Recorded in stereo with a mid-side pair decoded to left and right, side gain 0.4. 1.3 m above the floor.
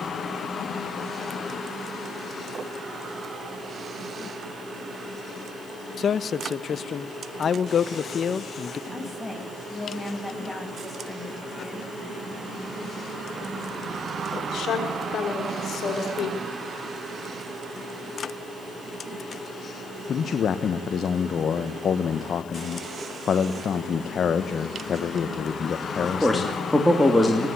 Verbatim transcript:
Sir, said Sir Tristram, I will go to the field and do... I say, the old man bent down and whispered into his ear. Sharp fellow, so to speak. Wouldn't you wrap him up at his own door and hold him in talking while I looked on from the carriage or whatever vehicle we can get the carriage? Of course. Popopo wasn't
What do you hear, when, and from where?
6.0 s a man speaking: 55° left, 0.9 m
8.9 s a woman speaking: 5° left, 9.5 m
14.5 s a woman speaking: 60° left, 5.5 m
20.1 s a man speaking: 55° left, 1.2 m
26.0 s a man speaking: 10° left, 3 m